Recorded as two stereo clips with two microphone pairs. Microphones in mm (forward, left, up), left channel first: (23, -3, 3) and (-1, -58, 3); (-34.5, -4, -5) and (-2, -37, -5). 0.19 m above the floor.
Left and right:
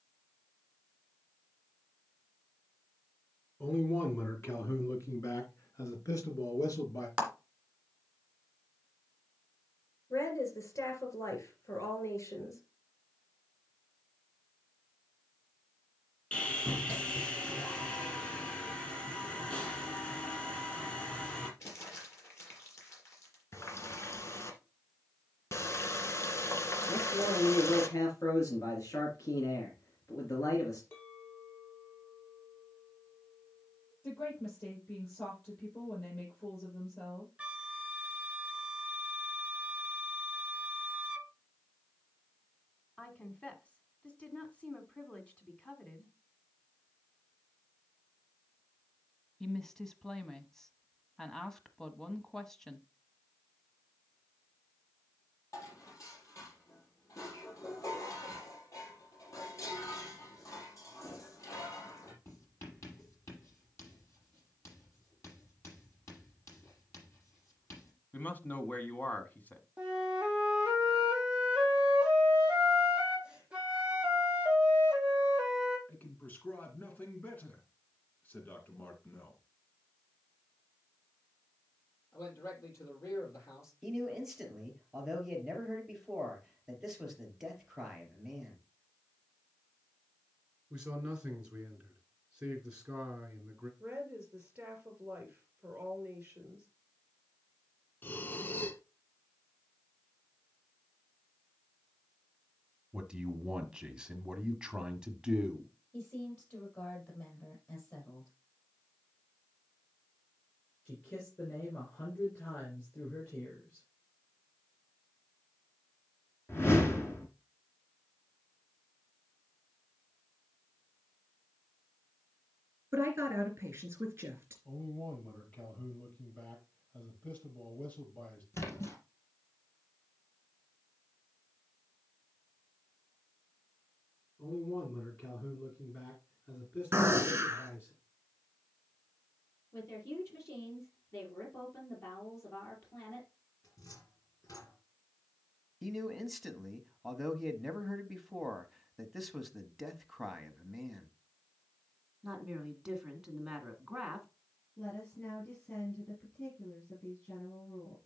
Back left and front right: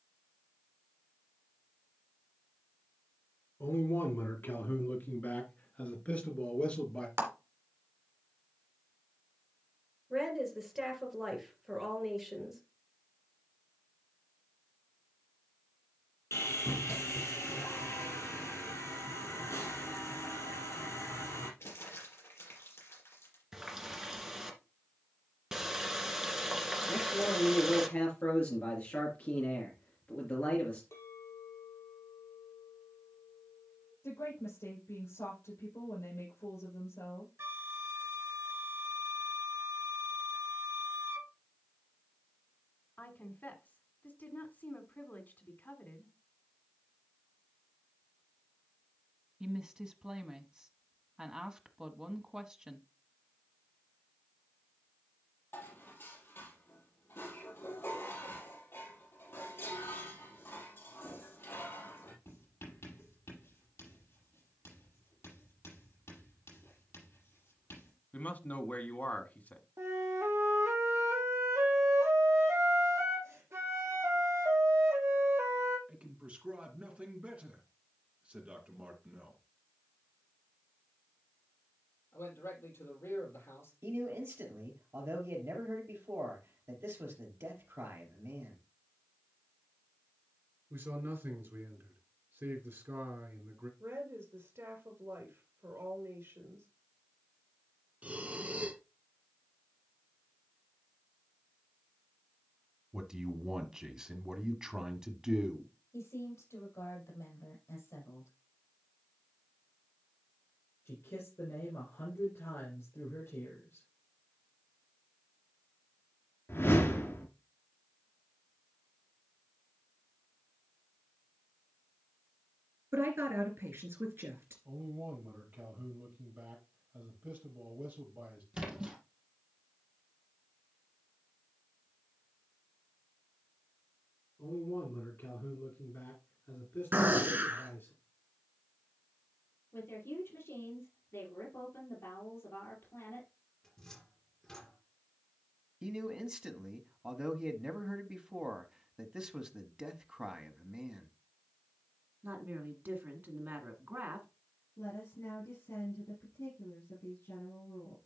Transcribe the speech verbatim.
"Only one," muttered Calhoun, looking back as the pistol ball whistled by. Red is the staff of life for all nations. Next morning we awoke half frozen by the sharp, keen air, but with the light of a... It's a great mistake being soft to people when they make fools of themselves. I confess, this did not seem a privilege to be coveted. He missed his playmates and asked but one question. "We must know where you are," he said. "I can prescribe nothing better," said Doctor Martineau. I went directly to the rear of the house. He knew instantly, although he had never heard it before, that this was the death cry of a man. We saw nothing as we entered, save the sky and the great... Red is the staff of life for all nations. "What do you want, Jason? What are you trying to do?" He seemed to regard the matter as settled. She kissed the name a hundred times through her tears. But I got out of patience with Jeff. "Only one," muttered Calhoun, looking back as the pistol ball whistled by his... "Only one," muttered Calhoun, looking back as the pistol ball whistled by his... With their huge machines, they rip open the bowels of our planet. He knew instantly, although he had never heard it before, that this was the death cry of a man. Not merely different in the matter of graft. Let us now descend to the particulars of these general rules.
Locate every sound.
3.6 s a man speaking: 115° left, 3 m; by 7.1 s 65° left, 3.5 m
7.2 s a clap: 50° right, 2.5 m
10.1 s a woman speaking: 35° left, 3 m
16.3 s sawing: 130° left, 4.5 m
21.6 s crumpling: 110° left, 5.5 m
23.5 s a running tap: 30° left, 1.8 m
26.9 s a man speaking: 90° left, 3 m
30.9 s a clink: 120° left, 3 m
34.0 s a woman speaking: 115° left, 5.5 m
37.4 s a flute: 45° right, 0.7 m
43.0 s a woman speaking: 120° left, 1.9 m
49.4 s a woman speaking: 10° right, 1.0 m
55.5 s dishes clattering: 100° left, 4 m
62.2 s writing: 105° left, 7.5 m
68.1 s a man speaking: 110° left, 1.2 m
69.8 s a flute: 40° right, 2.0 m
75.9 s a man speaking: 5° left, 2.5 m
82.1 s a man speaking: 105° left, 6.5 m
83.8 s a man speaking: 35° right, 4 m
90.7 s a man speaking: 45° right, 3 m
93.8 s a woman speaking: 50° right, 3.5 m
98.0 s breathing: 10° left, 0.7 m
102.9 s a man speaking: 80° right, 1.2 m
105.9 s a woman speaking: 115° left, 5 m
110.8 s a man speaking: 115° left, 4 m
116.5 s a whoosh: 110° left, 2 m
122.9 s a woman speaking: 70° right, 3.5 m
124.7 s a man speaking: straight ahead, 4 m
128.5 s a splash: 20° left, 2.5 m
134.4 s a man speaking: 110° left, 2.5 m
136.9 s a gunshot: 75° right, 2.5 m
139.7 s a woman speaking: 105° left, 5 m
143.6 s a cupboard door: 55° left, 3.5 m
145.8 s a man speaking: 35° right, 1.0 m
152.2 s a woman speaking: 40° right, 2.0 m
154.8 s a woman speaking: 125° left, 4.5 m